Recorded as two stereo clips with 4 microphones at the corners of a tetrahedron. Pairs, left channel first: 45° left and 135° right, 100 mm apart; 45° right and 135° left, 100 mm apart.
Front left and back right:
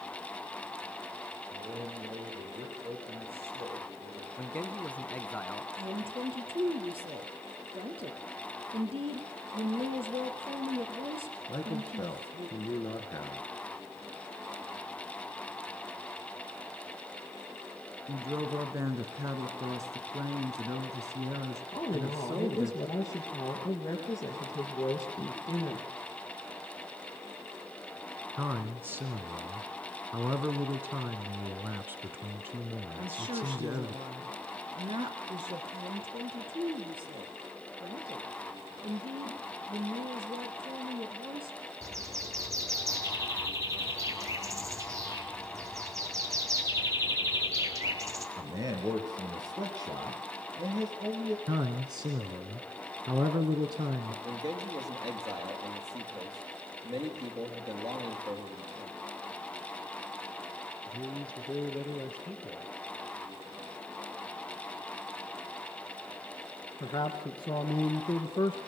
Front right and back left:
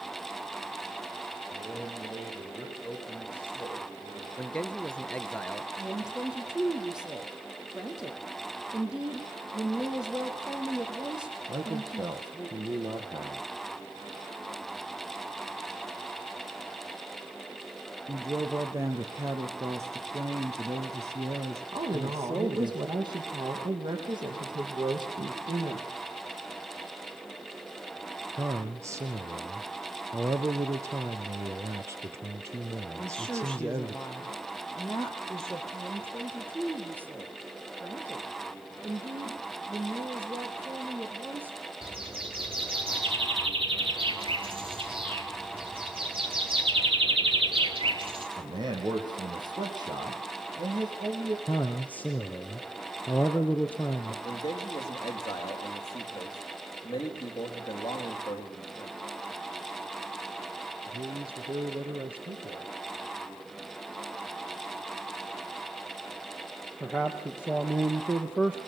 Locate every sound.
1.5 s a man speaking: 145° right, 9 m
4.4 s a man speaking: 5° left, 1.1 m
5.8 s a woman speaking: 145° right, 3.5 m
11.5 s a man speaking: 95° left, 2 m
18.1 s a woman speaking: straight behind, 1.8 m
21.7 s a woman speaking: 100° left, 3.5 m
28.4 s a man speaking: 170° left, 1.3 m
32.9 s a woman speaking: 125° right, 2.5 m
35.7 s a woman speaking: 155° right, 3 m
41.8 s a bird: 165° left, 2 m
48.4 s a man speaking: 175° left, 4 m
51.5 s a man speaking: 115° right, 1.5 m
54.2 s a man speaking: 90° right, 4 m
60.9 s a man speaking: 120° left, 3 m
66.8 s a man speaking: 65° left, 1.5 m